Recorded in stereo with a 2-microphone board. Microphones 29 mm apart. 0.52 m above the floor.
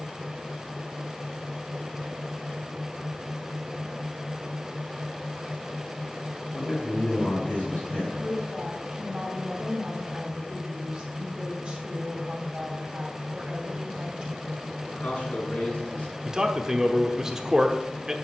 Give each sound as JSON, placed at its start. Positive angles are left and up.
{"t": 6.5, "sound": "a man speaking", "side_deg": 65, "distance_m": 4.5}
{"t": 8.2, "sound": "a woman speaking", "side_deg": -30, "distance_m": 3.5}
{"t": 14.8, "sound": "a man speaking", "side_deg": 40, "distance_m": 4.5}
{"t": 16.2, "sound": "a man speaking", "side_deg": -15, "distance_m": 1.0}